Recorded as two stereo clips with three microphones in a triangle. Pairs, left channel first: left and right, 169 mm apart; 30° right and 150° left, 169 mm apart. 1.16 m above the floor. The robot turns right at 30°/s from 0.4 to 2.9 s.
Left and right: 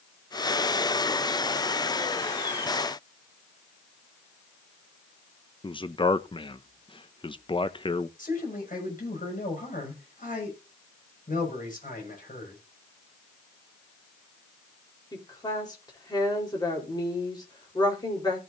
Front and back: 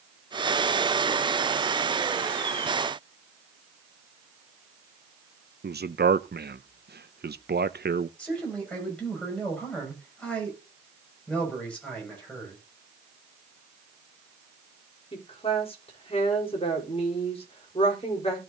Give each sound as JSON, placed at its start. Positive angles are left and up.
{"t": 5.6, "sound": "a man speaking", "azimuth_deg": 145, "distance_m": 0.8}
{"t": 8.2, "sound": "a man speaking", "azimuth_deg": 55, "distance_m": 6.0}
{"t": 15.1, "sound": "a woman speaking", "azimuth_deg": 25, "distance_m": 4.0}